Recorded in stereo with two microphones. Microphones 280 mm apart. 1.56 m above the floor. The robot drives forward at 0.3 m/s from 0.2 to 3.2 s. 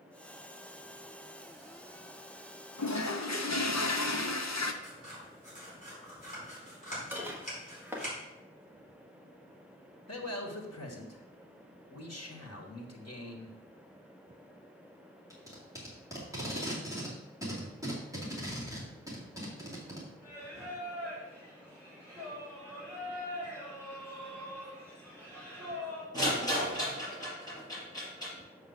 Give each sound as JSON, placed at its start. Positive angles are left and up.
{"t": 2.8, "sound": "a toilet flushing", "side_deg": 80, "distance_m": 0.7}
{"t": 4.8, "sound": "scissors", "side_deg": 30, "distance_m": 4.5}
{"t": 7.1, "sound": "dishes clattering", "side_deg": -5, "distance_m": 1.5}
{"t": 10.1, "sound": "a man speaking", "side_deg": 65, "distance_m": 1.4}
{"t": 15.3, "sound": "tape being pulled", "side_deg": -10, "distance_m": 2.5}
{"t": 20.2, "sound": "singing", "side_deg": 10, "distance_m": 4.0}
{"t": 26.1, "sound": "a rattle", "side_deg": 15, "distance_m": 5.5}